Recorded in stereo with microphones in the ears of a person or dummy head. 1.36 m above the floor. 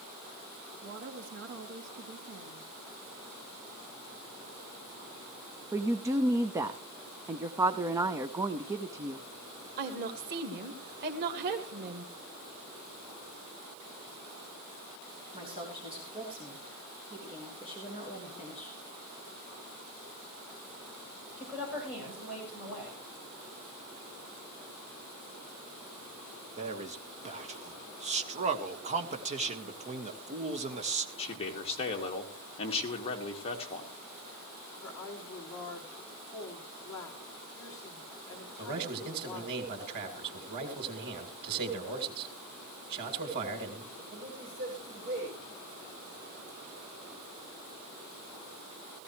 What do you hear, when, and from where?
0.8 s a woman speaking: 65° right (ahead or behind), 1.9 m
5.7 s a woman speaking: 15° right (ahead or behind), 0.7 m
9.8 s a woman speaking: 60° right (ahead or behind), 1.9 m
15.3 s a woman speaking: 25° right (ahead or behind), 4 m
21.4 s a woman speaking: 5° right (ahead or behind), 9 m
26.6 s a man speaking: 30° right (ahead or behind), 1.7 m
31.2 s a man speaking: 30° left (ahead or behind), 2.5 m
34.8 s a woman speaking: 20° left (ahead or behind), 4.5 m
38.6 s a man speaking: 55° right (ahead or behind), 3 m
44.0 s a man speaking: 45° right (ahead or behind), 9.5 m